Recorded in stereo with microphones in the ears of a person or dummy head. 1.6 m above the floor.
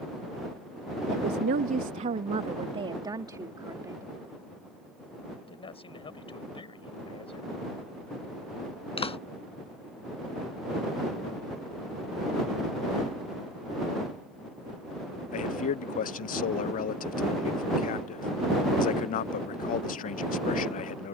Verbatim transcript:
It was no use telling Mother what they had done to you, Cartman. Did not seem to help you to a degree, was it? I had feared to question Sola relative to the youthful captive, as I could not but recall the strange expression I had noticed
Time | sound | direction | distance
1.1 | a woman speaking | 65° right (ahead or behind) | ?
5.4 | a man speaking | 30° left (ahead or behind) | ?
9.0 | a clap | 35° left (ahead or behind) | ?
15.3 | a man speaking | 45° left (ahead or behind) | ?